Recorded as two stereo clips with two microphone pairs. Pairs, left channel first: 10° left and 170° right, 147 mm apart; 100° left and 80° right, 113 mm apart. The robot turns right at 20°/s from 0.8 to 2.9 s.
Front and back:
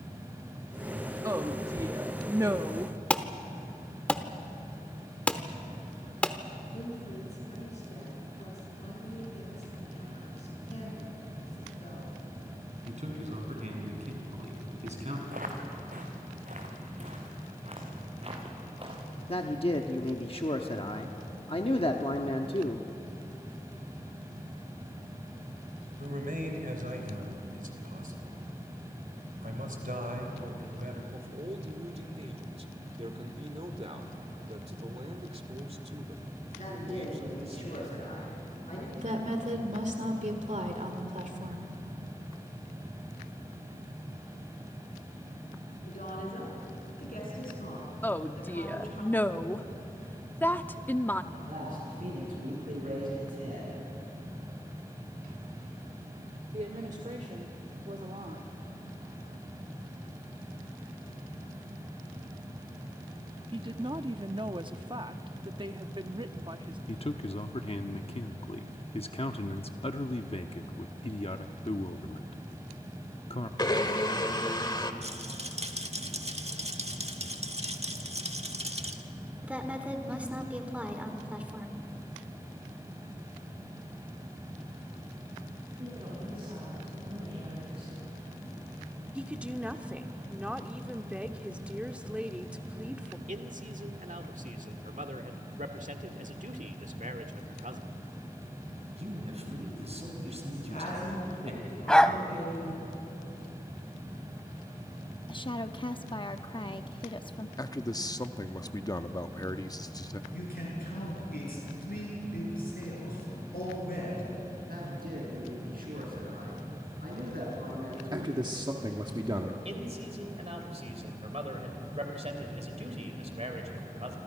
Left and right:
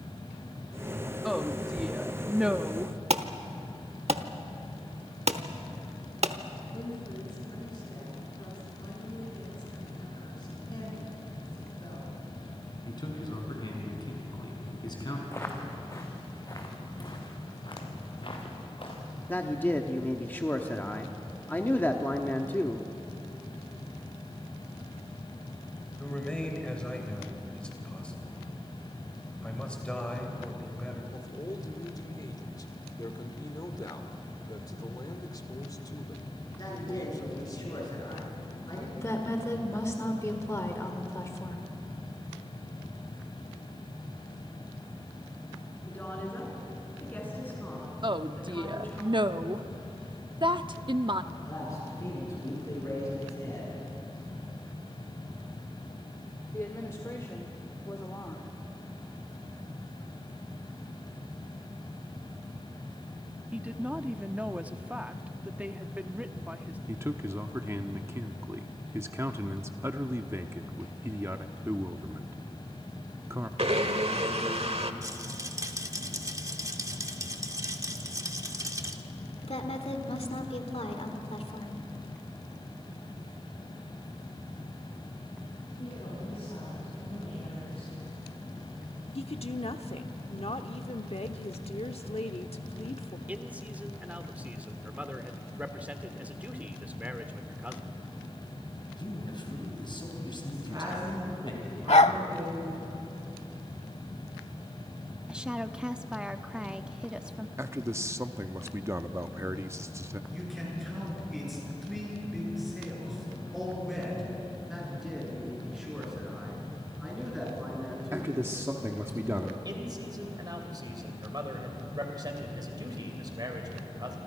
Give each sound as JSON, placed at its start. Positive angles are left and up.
{"t": 1.2, "sound": "a woman speaking", "azimuth_deg": -170, "distance_m": 0.7}
{"t": 3.1, "sound": "an alarm", "azimuth_deg": -70, "distance_m": 1.0}
{"t": 6.7, "sound": "a woman speaking", "azimuth_deg": 50, "distance_m": 8.0}
{"t": 12.8, "sound": "a man speaking", "azimuth_deg": 150, "distance_m": 5.0}
{"t": 15.3, "sound": "footsteps", "azimuth_deg": 170, "distance_m": 3.5}
{"t": 19.3, "sound": "a man speaking", "azimuth_deg": 35, "distance_m": 1.0}
{"t": 26.0, "sound": "a man speaking", "azimuth_deg": 180, "distance_m": 3.5}
{"t": 31.1, "sound": "a man speaking", "azimuth_deg": 150, "distance_m": 1.9}
{"t": 36.6, "sound": "a man speaking", "azimuth_deg": 50, "distance_m": 8.0}
{"t": 39.0, "sound": "a woman speaking", "azimuth_deg": 160, "distance_m": 1.8}
{"t": 45.9, "sound": "a woman speaking", "azimuth_deg": 25, "distance_m": 6.5}
{"t": 48.0, "sound": "a woman speaking", "azimuth_deg": -60, "distance_m": 0.7}
{"t": 51.3, "sound": "a man speaking", "azimuth_deg": 165, "distance_m": 9.5}
{"t": 56.5, "sound": "a woman speaking", "azimuth_deg": 160, "distance_m": 1.4}
{"t": 63.5, "sound": "a woman speaking", "azimuth_deg": -150, "distance_m": 0.7}
{"t": 66.9, "sound": "a man speaking", "azimuth_deg": -20, "distance_m": 0.8}
{"t": 73.6, "sound": "a blender", "azimuth_deg": -50, "distance_m": 1.2}
{"t": 75.0, "sound": "a rattle", "azimuth_deg": -135, "distance_m": 1.2}
{"t": 79.4, "sound": "a woman speaking", "azimuth_deg": 110, "distance_m": 2.0}
{"t": 85.8, "sound": "a woman speaking", "azimuth_deg": 135, "distance_m": 5.5}
{"t": 89.2, "sound": "a woman speaking", "azimuth_deg": 110, "distance_m": 1.2}
{"t": 93.3, "sound": "a man speaking", "azimuth_deg": -155, "distance_m": 1.5}
{"t": 99.0, "sound": "a man speaking", "azimuth_deg": 145, "distance_m": 4.0}
{"t": 100.5, "sound": "a woman speaking", "azimuth_deg": -25, "distance_m": 6.0}
{"t": 101.9, "sound": "a dog barking", "azimuth_deg": 95, "distance_m": 0.8}
{"t": 105.3, "sound": "a woman speaking", "azimuth_deg": 0, "distance_m": 0.8}
{"t": 107.6, "sound": "a man speaking", "azimuth_deg": -30, "distance_m": 0.7}
{"t": 110.3, "sound": "a man speaking", "azimuth_deg": 10, "distance_m": 8.5}
{"t": 114.7, "sound": "a man speaking", "azimuth_deg": -165, "distance_m": 6.0}
{"t": 118.1, "sound": "a man speaking", "azimuth_deg": -130, "distance_m": 1.2}
{"t": 119.7, "sound": "a man speaking", "azimuth_deg": -130, "distance_m": 3.0}